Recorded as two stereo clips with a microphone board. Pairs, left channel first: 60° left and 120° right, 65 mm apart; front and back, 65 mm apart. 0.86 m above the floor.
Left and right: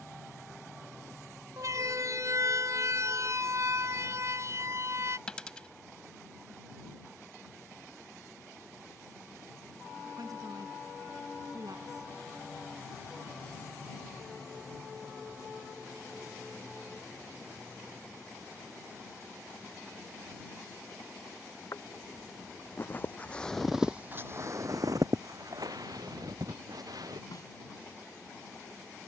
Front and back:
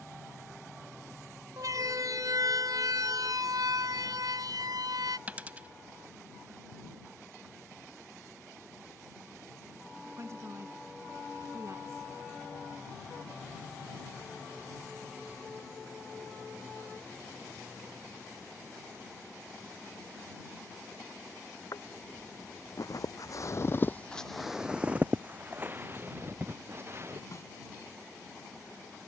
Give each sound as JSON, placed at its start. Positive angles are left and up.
{"t": 1.6, "sound": "a siren", "azimuth_deg": -155}
{"t": 5.3, "sound": "a dropped coin", "azimuth_deg": 125}
{"t": 10.2, "sound": "a woman speaking", "azimuth_deg": -135}
{"t": 21.7, "sound": "footsteps", "azimuth_deg": 25}
{"t": 27.3, "sound": "a snare drum", "azimuth_deg": 40}